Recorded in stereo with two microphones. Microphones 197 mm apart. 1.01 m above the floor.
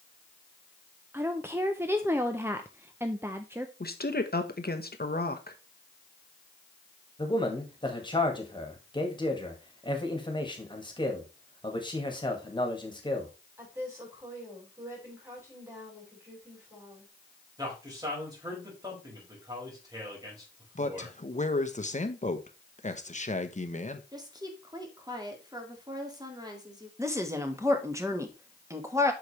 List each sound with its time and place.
1.1 s a woman speaking: 10° right (ahead or behind), 0.6 m
3.8 s a woman speaking: 55° left (ahead or behind), 1.0 m
7.2 s a man speaking: 25° left (ahead or behind), 1.7 m
13.6 s a woman speaking: 15° right (ahead or behind), 6 m
17.6 s a man speaking: 20° right (ahead or behind), 5 m
20.8 s a man speaking: 40° left (ahead or behind), 0.8 m
24.1 s a woman speaking: 20° right (ahead or behind), 2 m
27.0 s a woman speaking: 15° right (ahead or behind), 1.3 m